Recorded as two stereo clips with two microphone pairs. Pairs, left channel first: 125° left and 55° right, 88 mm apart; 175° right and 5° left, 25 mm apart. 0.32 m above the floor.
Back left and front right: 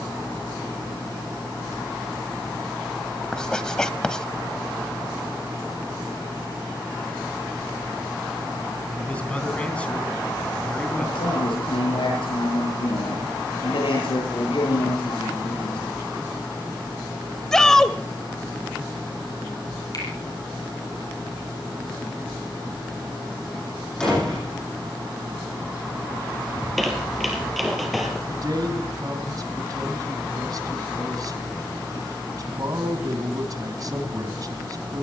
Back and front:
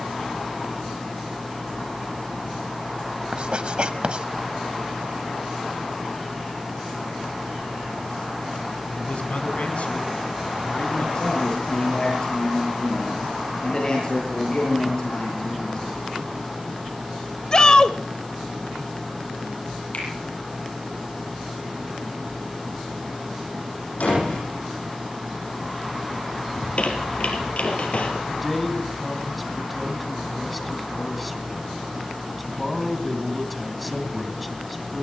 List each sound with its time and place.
3.3 s writing: 45° left, 0.7 m
8.9 s a man speaking: 160° right, 3.5 m
11.2 s a man speaking: 130° left, 7.5 m
17.5 s a shout: 150° right, 1.1 m
19.9 s a finger snap: 170° left, 7 m
24.0 s a door slam: 150° right, 9 m
26.6 s a squeak: 145° right, 3.5 m
28.3 s a man speaking: 85° right, 2.5 m